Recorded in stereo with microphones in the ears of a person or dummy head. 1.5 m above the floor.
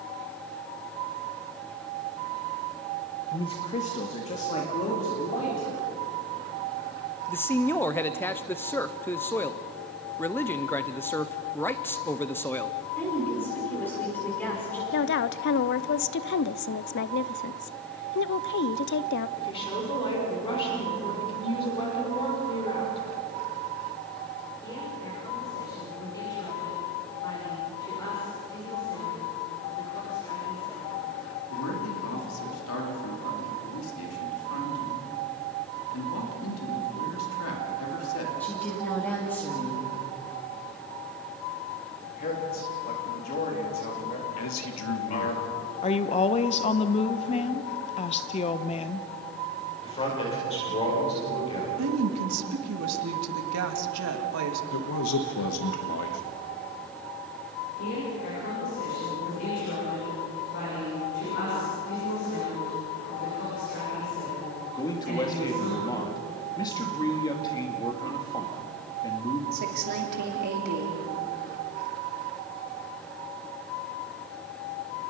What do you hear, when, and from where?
3.3 s a man speaking: 30° left (ahead or behind), 1.1 m; by 5.7 s 45° left (ahead or behind), 3.5 m
7.3 s a man speaking: 15° left (ahead or behind), 0.8 m
13.0 s a woman speaking: 15° left (ahead or behind), 5 m
14.9 s a woman speaking: 60° left (ahead or behind), 0.5 m
19.4 s a woman speaking: 25° left (ahead or behind), 5 m
24.6 s a woman speaking: 25° left (ahead or behind), 6.5 m
31.5 s a man speaking: 80° left, 3.5 m
38.4 s a woman speaking: 10° left (ahead or behind), 2.5 m
42.0 s a man speaking: 50° left (ahead or behind), 3.5 m
44.4 s a man speaking: 80° left, 2.5 m
45.8 s a woman speaking: 30° left (ahead or behind), 1.0 m
49.8 s a man speaking: 35° left (ahead or behind), 6.5 m
51.8 s a woman speaking: 75° right (ahead or behind), 2 m
54.7 s a man speaking: 75° left (ahead or behind), 1.1 m
57.8 s a woman speaking: 70° left (ahead or behind), 7.5 m
64.8 s a man speaking: 15° left (ahead or behind), 2.5 m
69.5 s a woman speaking: 50° right (ahead or behind), 2.5 m